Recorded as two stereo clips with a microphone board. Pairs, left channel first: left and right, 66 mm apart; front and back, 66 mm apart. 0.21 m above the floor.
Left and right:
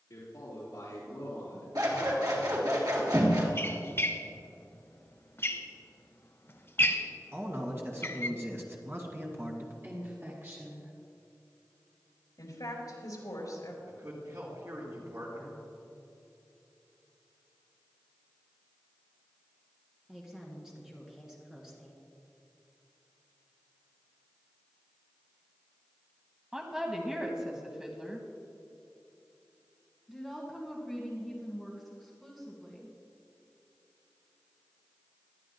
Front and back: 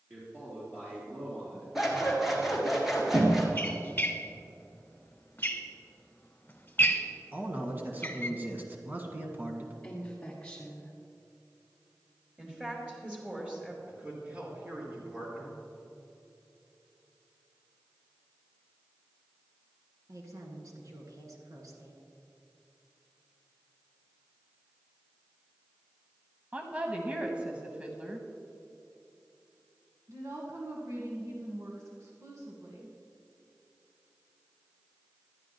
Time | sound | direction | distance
0.1 | a man speaking | 120° left | 4 m
1.8 | scissors | 95° right | 3 m
3.5 | a squeak | 50° left | 1.1 m
7.3 | a man speaking | 130° right | 2.0 m
9.8 | a woman speaking | 65° right | 1.4 m
12.4 | a woman speaking | 110° left | 3.5 m
13.9 | a man speaking | 110° right | 4 m
20.1 | a woman speaking | 170° right | 3 m
26.5 | a woman speaking | 155° right | 1.1 m
30.1 | a woman speaking | 175° right | 1.9 m